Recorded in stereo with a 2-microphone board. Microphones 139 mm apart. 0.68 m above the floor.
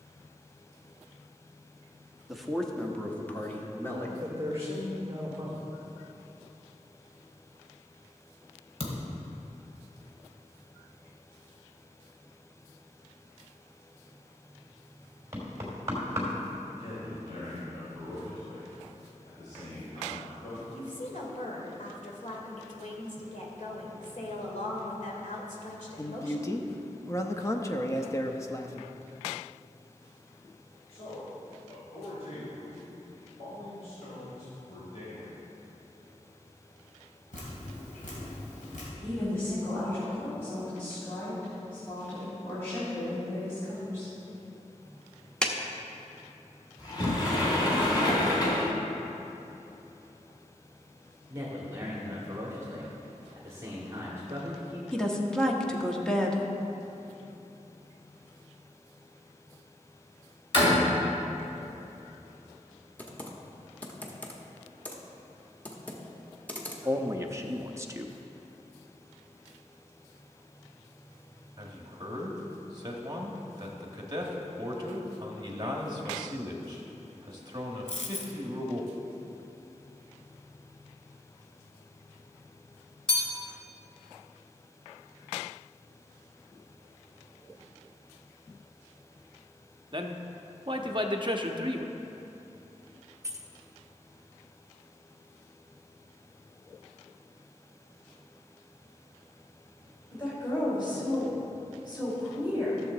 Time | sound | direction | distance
2.3 | a man speaking | centre (ahead or behind) | 0.9 m
4.2 | a man speaking | 20° right (ahead or behind) | 2.5 m
8.8 | a thud | 55° left (ahead or behind) | 1.7 m
15.3 | knocking | 25° right (ahead or behind) | 2.5 m
16.7 | a man speaking | 65° left (ahead or behind) | 3.5 m
20.7 | a woman speaking | 70° left (ahead or behind) | 2 m
26.0 | a man speaking | 25° left (ahead or behind) | 0.7 m
30.9 | a man speaking | 50° left (ahead or behind) | 3.5 m
37.3 | dripping | 75° left (ahead or behind) | 3.5 m
39.0 | a woman speaking | 20° left (ahead or behind) | 3.5 m
45.4 | a clap | 5° left (ahead or behind) | 1.0 m
46.8 | a sliding door | 30° left (ahead or behind) | 2.5 m
51.3 | a man speaking | 20° right (ahead or behind) | 2 m
54.9 | a woman speaking | 5° left (ahead or behind) | 1.1 m
60.5 | a door slam | 45° left (ahead or behind) | 3.5 m
63.0 | typing on a keyboard | 10° left (ahead or behind) | 1.2 m
66.8 | a man speaking | 20° right (ahead or behind) | 0.6 m
71.6 | a man speaking | 30° right (ahead or behind) | 1.6 m
77.9 | a dropped coin | 65° left (ahead or behind) | 1.1 m
83.1 | a bell | 5° left (ahead or behind) | 2.5 m
89.9 | a man speaking | 35° right (ahead or behind) | 0.8 m
93.2 | keys jangling | 25° right (ahead or behind) | 0.9 m
100.1 | a woman speaking | 35° left (ahead or behind) | 4 m